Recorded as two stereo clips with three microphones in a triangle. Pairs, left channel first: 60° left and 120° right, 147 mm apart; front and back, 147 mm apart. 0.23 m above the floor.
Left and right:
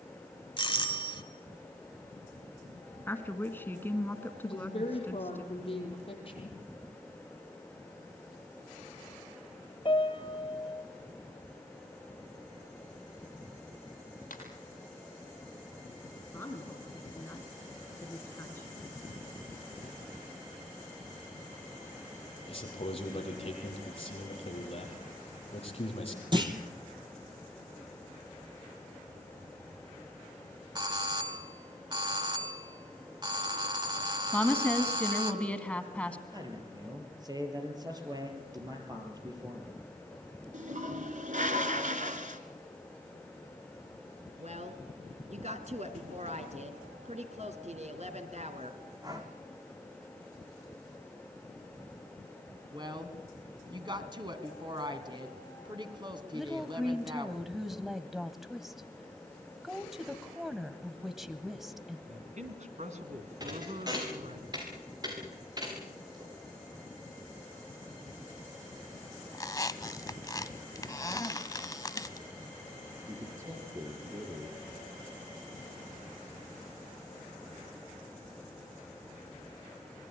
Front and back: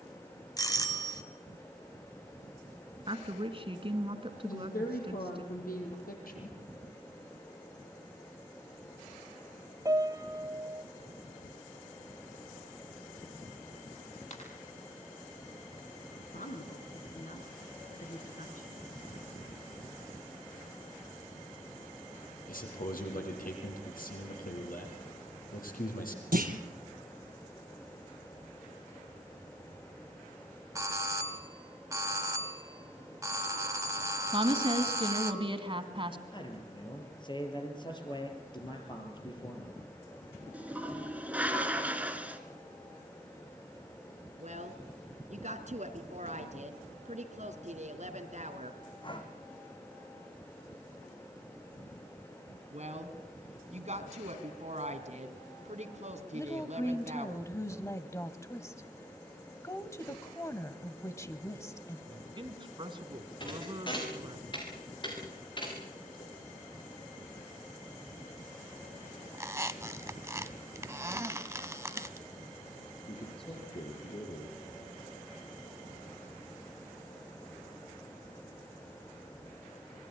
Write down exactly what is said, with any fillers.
After which she again walked up to the level and stood still. Would be infection. I suppose you would like to take me from the scene before you left. Excuse myself. Mama says dinner will be at half past. I didn't know. Say that in such way, did my father before me. Well, you got to it before I did. Pretty close to the eleventh hour. Well, you got to it before I did. Pretty close to Little the eleventh hour. Little green toad whose leg doth twist, go to the corner of which you wist, and inexpressibly clever.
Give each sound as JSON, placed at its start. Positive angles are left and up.
{"t": 0.6, "sound": "a doorbell", "azimuth_deg": 40, "distance_m": 1.7}
{"t": 3.1, "sound": "a woman speaking", "azimuth_deg": 135, "distance_m": 1.9}
{"t": 4.4, "sound": "a woman speaking", "azimuth_deg": 10, "distance_m": 6.0}
{"t": 9.8, "sound": "a piano", "azimuth_deg": 115, "distance_m": 1.6}
{"t": 14.3, "sound": "a finger snap", "azimuth_deg": 35, "distance_m": 7.0}
{"t": 16.1, "sound": "a woman speaking", "azimuth_deg": -10, "distance_m": 3.5}
{"t": 22.5, "sound": "a man speaking", "azimuth_deg": 15, "distance_m": 6.0}
{"t": 26.3, "sound": "a clunk", "azimuth_deg": 180, "distance_m": 2.5}
{"t": 30.8, "sound": "a doorbell", "azimuth_deg": -135, "distance_m": 1.8}
{"t": 34.3, "sound": "a woman speaking", "azimuth_deg": 140, "distance_m": 2.0}
{"t": 36.3, "sound": "a man speaking", "azimuth_deg": -60, "distance_m": 4.5}
{"t": 40.5, "sound": "a toilet flushing", "azimuth_deg": -100, "distance_m": 1.9}
{"t": 44.4, "sound": "a woman speaking", "azimuth_deg": -150, "distance_m": 2.5}
{"t": 49.0, "sound": "breathing", "azimuth_deg": -55, "distance_m": 3.0}
{"t": 52.7, "sound": "a woman speaking", "azimuth_deg": -170, "distance_m": 2.5}
{"t": 56.3, "sound": "a woman speaking", "azimuth_deg": -35, "distance_m": 1.0}
{"t": 62.1, "sound": "a man speaking", "azimuth_deg": -130, "distance_m": 2.5}
{"t": 63.4, "sound": "a thud", "azimuth_deg": -60, "distance_m": 7.5}
{"t": 69.3, "sound": "a squeak", "azimuth_deg": 115, "distance_m": 0.8}
{"t": 73.1, "sound": "a man speaking", "azimuth_deg": -50, "distance_m": 4.0}